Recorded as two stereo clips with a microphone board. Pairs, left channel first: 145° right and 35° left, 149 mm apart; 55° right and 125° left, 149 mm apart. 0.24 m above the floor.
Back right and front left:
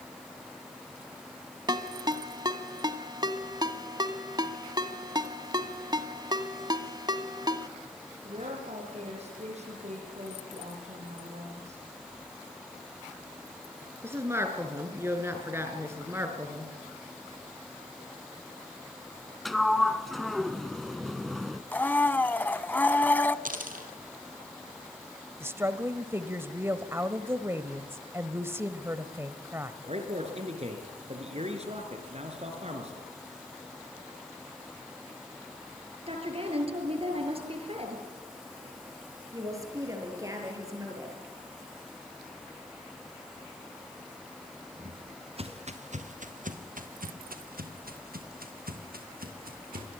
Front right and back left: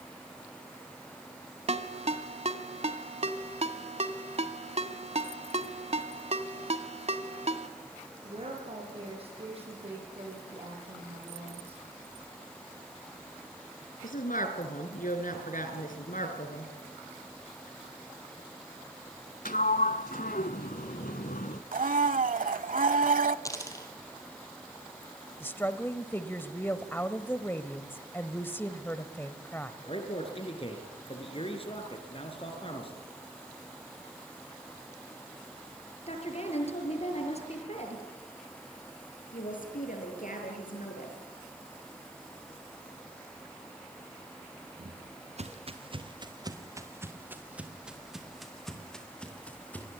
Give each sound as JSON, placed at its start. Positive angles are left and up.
{"t": 1.7, "sound": "a ringtone", "azimuth_deg": 90, "distance_m": 1.3}
{"t": 8.2, "sound": "a woman speaking", "azimuth_deg": 75, "distance_m": 9.5}
{"t": 14.0, "sound": "a woman speaking", "azimuth_deg": -40, "distance_m": 4.0}
{"t": 19.4, "sound": "a sliding door", "azimuth_deg": -55, "distance_m": 0.9}
{"t": 21.7, "sound": "a blender", "azimuth_deg": 140, "distance_m": 0.8}
{"t": 23.4, "sound": "a dropped coin", "azimuth_deg": 15, "distance_m": 3.0}
{"t": 25.4, "sound": "a woman speaking", "azimuth_deg": -5, "distance_m": 1.1}
{"t": 29.8, "sound": "a man speaking", "azimuth_deg": -5, "distance_m": 4.5}
{"t": 36.1, "sound": "a woman speaking", "azimuth_deg": -15, "distance_m": 6.0}
{"t": 39.3, "sound": "a woman speaking", "azimuth_deg": -35, "distance_m": 6.0}
{"t": 44.8, "sound": "footsteps", "azimuth_deg": 95, "distance_m": 2.5}